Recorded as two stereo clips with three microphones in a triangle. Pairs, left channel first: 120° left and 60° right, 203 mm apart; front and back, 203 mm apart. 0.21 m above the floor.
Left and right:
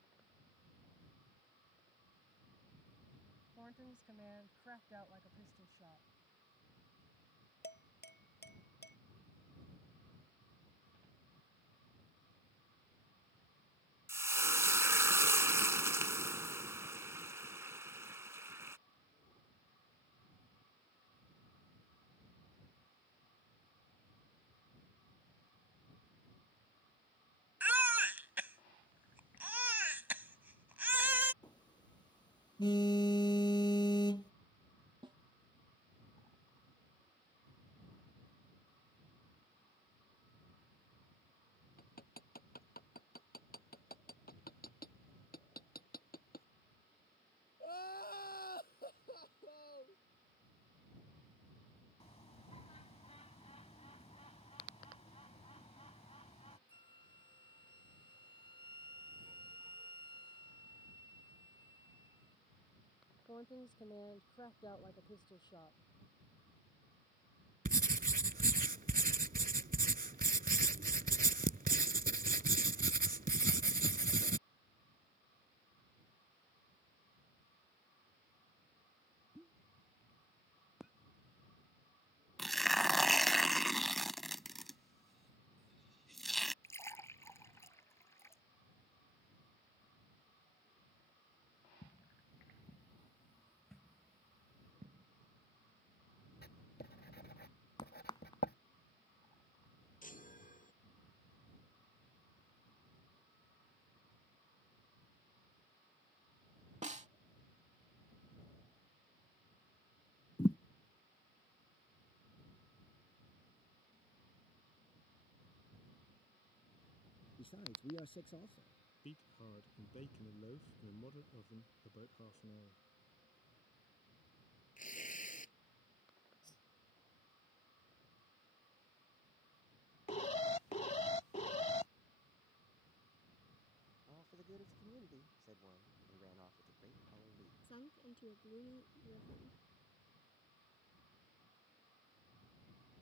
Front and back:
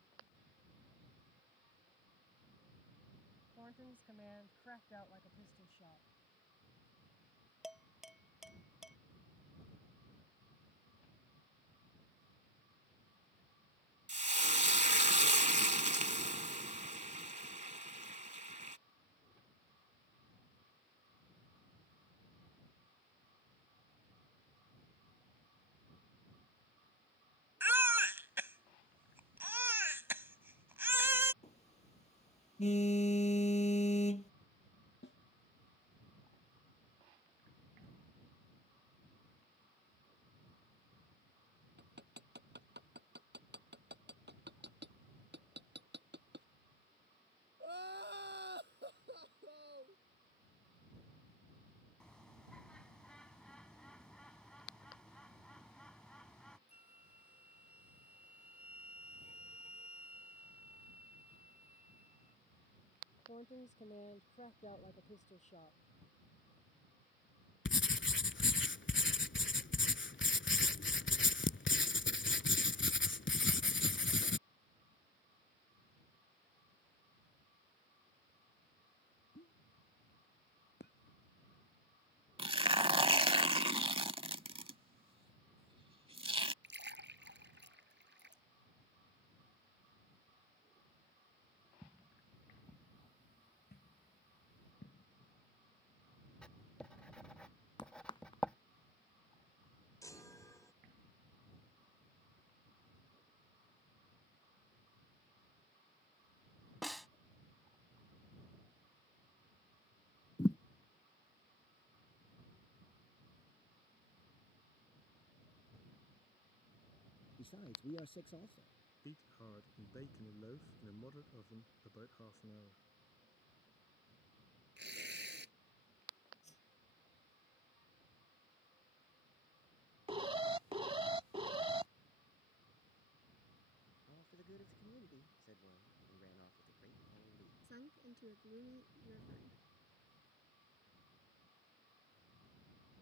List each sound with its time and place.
3.6 s a woman speaking: 145° right; by 6.1 s 5° right
7.6 s dishes clattering: 90° left
14.1 s frying: 135° right
27.6 s a baby crying: 125° right
31.4 s a phone buzzing: 50° left
35.0 s a snare drum: 5° left
41.8 s hammering: 155° left
47.6 s crying: 155° left
52.0 s a bird: 85° left
56.7 s a flute: 55° left
63.3 s a woman speaking: 50° left
67.7 s writing: 15° right
79.3 s a pop: 25° left
82.4 s tearing paper: 150° right
86.6 s a splash: 165° right
91.8 s footsteps: 95° left; by 95.1 s 15° right
96.4 s writing: 85° left
97.8 s a crack: 55° left
100.0 s a chime: 75° left
106.8 s a snare drum: 90° right
110.4 s a thud: 65° left
117.4 s a man speaking: 60° left
119.0 s a man speaking: 70° left
124.8 s tearing paper: 165° left
126.4 s a whoosh: 50° left
130.1 s an alarm: 140° left
134.1 s a man speaking: 10° left
137.6 s a woman speaking: 175° left